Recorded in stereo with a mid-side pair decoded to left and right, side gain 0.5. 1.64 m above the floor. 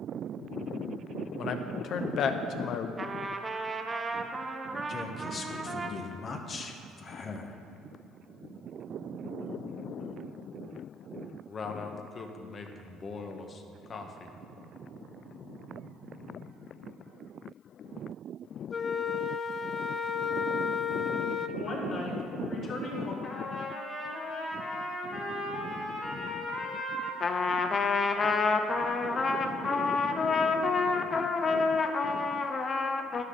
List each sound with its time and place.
1.4 s a man speaking: 60° left, 1.0 m
3.0 s a trumpet: 25° right, 1.0 m
4.9 s a man speaking: 45° left, 1.3 m
11.4 s a man speaking: 40° left, 1.3 m
18.7 s a flute: 35° left, 0.6 m
21.6 s a woman speaking: 60° left, 4.5 m
23.2 s a trumpet: 40° left, 3.5 m
27.2 s a trumpet: 40° left, 0.8 m